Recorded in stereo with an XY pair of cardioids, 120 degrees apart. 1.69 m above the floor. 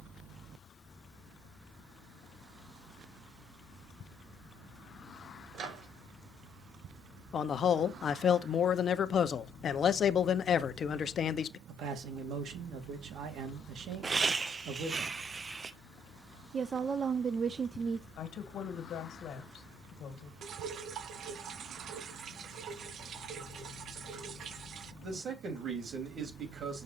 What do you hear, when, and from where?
5.5 s a microwave: 65° right, 4 m
7.3 s a man speaking: 45° left, 1.1 m
11.7 s a man speaking: 70° right, 2.5 m
14.0 s laughter: 30° right, 0.8 m
16.5 s a woman speaking: 30° right, 0.8 m
18.2 s a woman speaking: 60° left, 1.9 m
20.4 s dripping: 55° right, 1.3 m
25.0 s a man speaking: 55° right, 3 m